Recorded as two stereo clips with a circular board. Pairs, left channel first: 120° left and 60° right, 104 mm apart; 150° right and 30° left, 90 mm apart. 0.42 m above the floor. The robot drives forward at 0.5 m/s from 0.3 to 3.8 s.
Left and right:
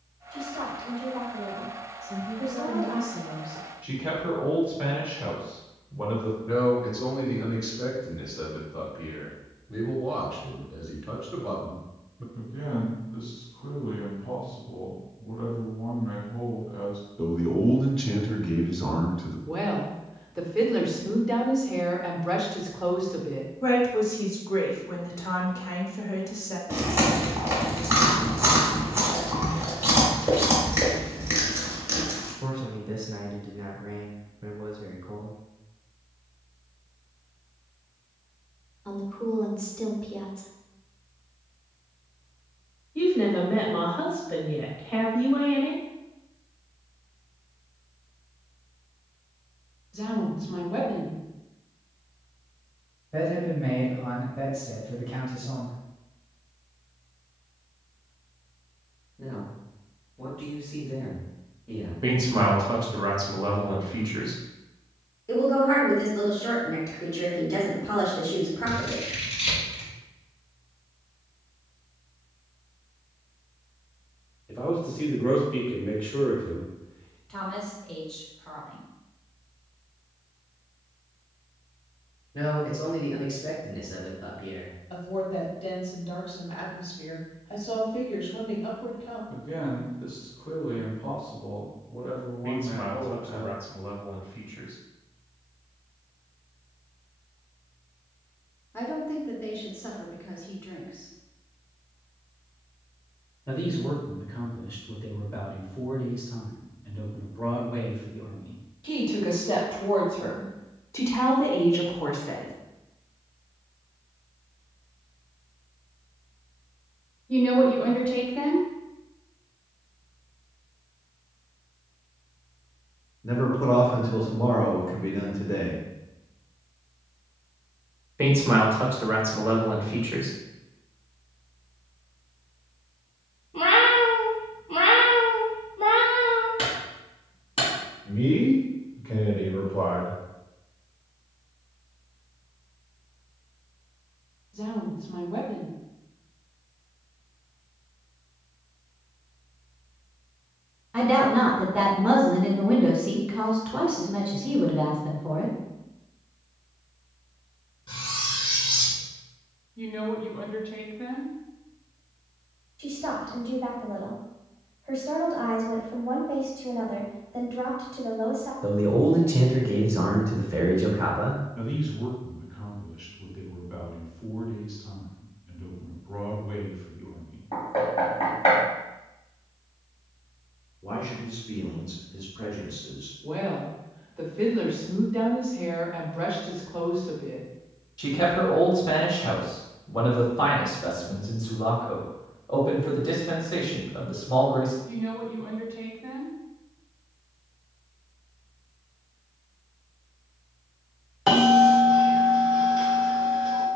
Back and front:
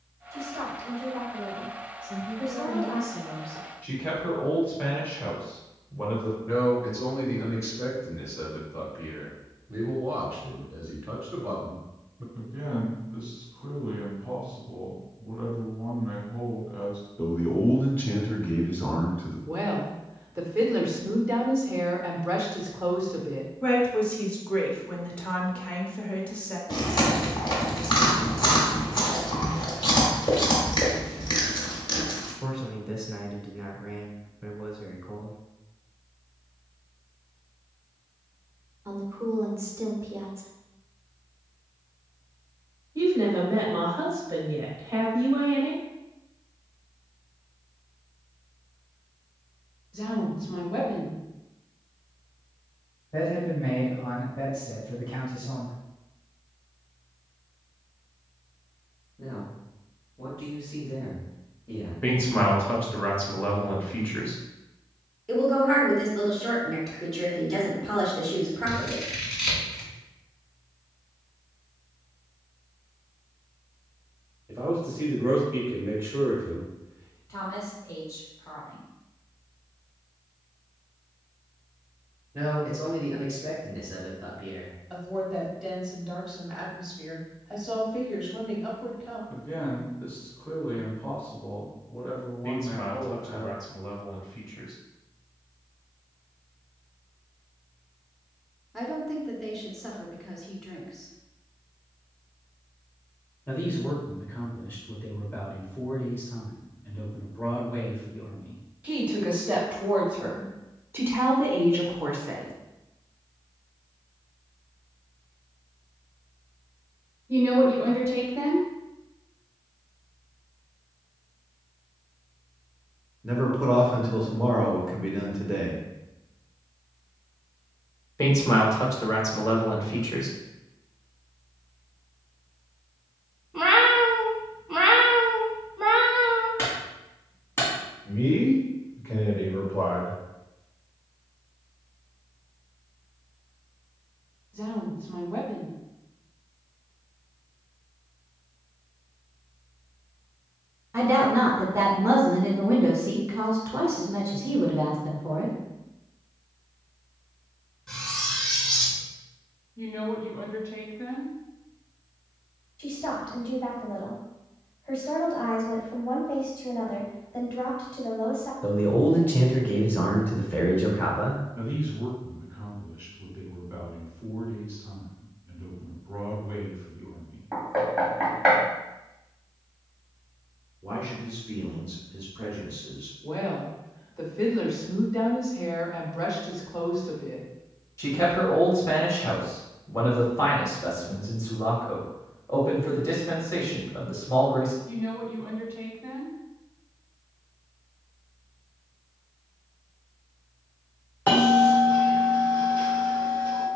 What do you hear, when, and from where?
0.3 s a woman speaking: 20° right, 1.7 m; by 3.0 s 85° right, 0.9 m
2.0 s a woman speaking: 90° left, 1.3 m; by 3.7 s 145° left, 1.6 m
3.8 s a man speaking: 110° right, 1.3 m
6.5 s a man speaking: 165° left, 1.6 m
9.7 s a man speaking: 10° left, 1.0 m
12.3 s a man speaking: 100° left, 1.9 m
17.2 s a man speaking: 160° right, 0.8 m
19.5 s a woman speaking: 35° left, 0.8 m
23.6 s a woman speaking: 150° left, 0.9 m
26.7 s chewing: 120° right, 1.1 m
32.4 s a man speaking: 60° right, 1.0 m
38.9 s a woman speaking: 50° left, 0.8 m
43.0 s a woman speaking: 55° left, 1.4 m
49.9 s a woman speaking: 150° right, 1.6 m
53.1 s a man speaking: 150° right, 1.9 m
59.2 s a man speaking: 165° right, 1.5 m
62.0 s a man speaking: 90° right, 1.5 m
65.3 s a woman speaking: 125° left, 1.5 m
68.7 s scissors: 120° left, 1.6 m
74.5 s a man speaking: 55° left, 1.2 m
77.3 s a woman speaking: 155° right, 1.0 m
82.3 s a man speaking: 95° left, 1.4 m
84.9 s a woman speaking: 115° left, 1.8 m
89.3 s a man speaking: 150° left, 1.9 m
92.4 s a man speaking: 120° right, 1.9 m
98.7 s a woman speaking: 125° left, 1.1 m
103.5 s a man speaking: 165° left, 1.7 m
108.8 s a woman speaking: 100° left, 1.6 m
110.9 s a woman speaking: 75° left, 0.9 m
117.3 s a woman speaking: 55° left, 1.2 m
123.2 s a man speaking: 105° left, 0.9 m
128.2 s a man speaking: 120° right, 1.1 m
133.5 s a cat meowing: 115° left, 0.9 m
136.6 s a clunk: 150° left, 2 m
138.1 s a man speaking: 160° left, 1.2 m
144.5 s a woman speaking: 140° left, 2 m
150.9 s a woman speaking: 5° left, 1.2 m
157.9 s cutlery clinking: 130° left, 0.9 m
159.8 s a woman speaking: 175° right, 1.0 m
162.8 s a woman speaking: 110° right, 1.6 m
168.6 s a man speaking: 95° right, 1.0 m
171.6 s a man speaking: 20° left, 1.4 m
177.5 s knocking: 115° left, 1.8 m
180.8 s a man speaking: 85° left, 1.4 m
183.2 s a woman speaking: 125° right, 1.4 m
188.0 s a man speaking: 160° left, 1.6 m
194.8 s a woman speaking: 15° right, 0.9 m
201.3 s a bell: 130° right, 1.4 m